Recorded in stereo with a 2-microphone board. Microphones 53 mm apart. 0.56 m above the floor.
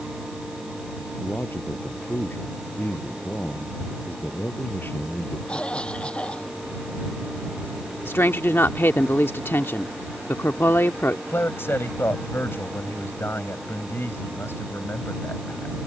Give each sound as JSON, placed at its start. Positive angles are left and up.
{"t": 1.2, "sound": "a man speaking", "side_deg": 45}
{"t": 5.5, "sound": "a cough", "side_deg": 15}
{"t": 8.1, "sound": "a woman speaking", "side_deg": 45}
{"t": 11.3, "sound": "a man speaking", "side_deg": 45}